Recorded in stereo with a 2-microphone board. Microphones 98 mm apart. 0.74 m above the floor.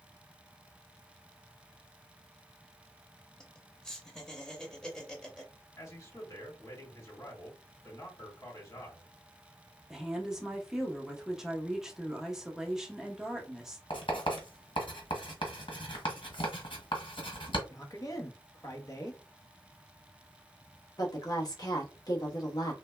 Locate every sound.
3.4 s laughter: 5° left (ahead or behind), 0.7 m
5.8 s a man speaking: 30° left (ahead or behind), 1.5 m
9.9 s a woman speaking: 5° right (ahead or behind), 0.7 m
13.9 s writing: 60° left (ahead or behind), 1.3 m
17.7 s a man speaking: 35° left (ahead or behind), 0.7 m
21.0 s a woman speaking: 40° left (ahead or behind), 0.8 m